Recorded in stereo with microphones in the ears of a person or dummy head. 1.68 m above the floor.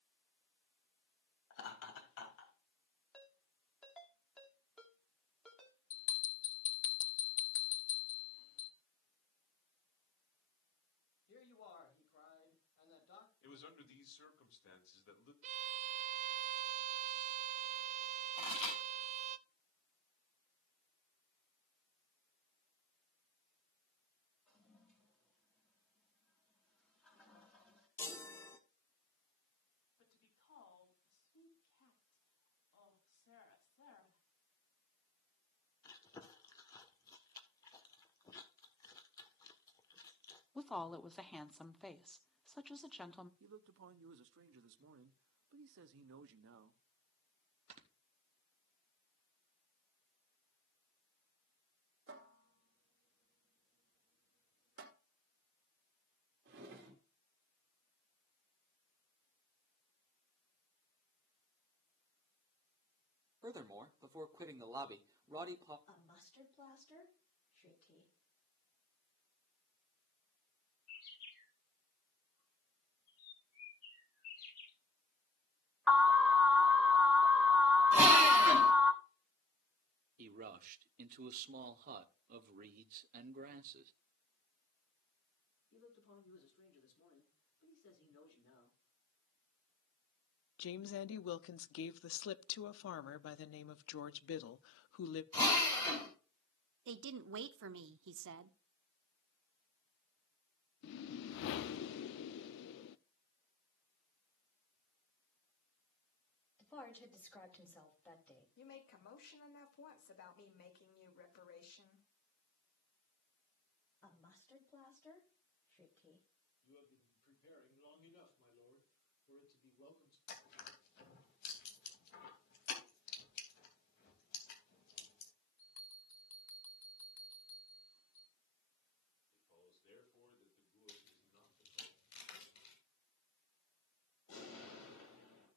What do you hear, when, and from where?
1.5 s laughter: 80° left, 2.5 m; by 2.5 s 85° left, 3 m
3.1 s a ringtone: 10° left (ahead or behind), 2.0 m
5.9 s a bell: 45° left (ahead or behind), 1.4 m
11.3 s a man speaking: 65° left (ahead or behind), 2.5 m
13.4 s a man speaking: 70° left (ahead or behind), 2.5 m
15.4 s a violin: 35° right (ahead or behind), 0.6 m
18.4 s a pop: 35° left (ahead or behind), 5.5 m
24.5 s a toilet flushing: 10° left (ahead or behind), 4 m
28.0 s a chime: 20° left (ahead or behind), 1.0 m
30.0 s a woman speaking: 60° left (ahead or behind), 3 m
35.9 s chewing: 25° left (ahead or behind), 1.2 m
40.5 s a woman speaking: centre (ahead or behind), 0.7 m
43.4 s a man speaking: 55° right (ahead or behind), 0.5 m
47.7 s snoring: 35° right (ahead or behind), 0.8 m
52.1 s a cupboard door: 45° right (ahead or behind), 0.9 m
56.5 s a drawer: 50° right (ahead or behind), 1.5 m
63.4 s a man speaking: 15° right (ahead or behind), 0.9 m
65.9 s a woman speaking: 40° left (ahead or behind), 5 m
70.9 s a bird: 50° left (ahead or behind), 7.5 m
75.9 s an alarm: 5° right (ahead or behind), 1.0 m
77.9 s a drill: 10° right (ahead or behind), 1.8 m
80.2 s a man speaking: 40° right (ahead or behind), 0.8 m
85.7 s a man speaking: 75° left (ahead or behind), 4.5 m
90.6 s a woman speaking: 75° left (ahead or behind), 0.6 m
95.3 s a drill: 25° left (ahead or behind), 5 m
96.9 s a woman speaking: 70° right (ahead or behind), 0.7 m
100.8 s a whoosh: 65° left (ahead or behind), 0.5 m
106.6 s a woman speaking: 15° left (ahead or behind), 2.5 m
108.6 s a woman speaking: 50° left (ahead or behind), 2 m
114.0 s a woman speaking: 10° left (ahead or behind), 1.4 m
116.6 s a man speaking: 60° left (ahead or behind), 7 m
120.3 s crushing: 60° left (ahead or behind), 2.5 m
125.6 s a bell: 5° left (ahead or behind), 1.8 m
129.3 s a man speaking: 45° left (ahead or behind), 7.5 m
130.9 s a crack: 75° left (ahead or behind), 5.5 m
134.3 s an explosion: 80° left, 7 m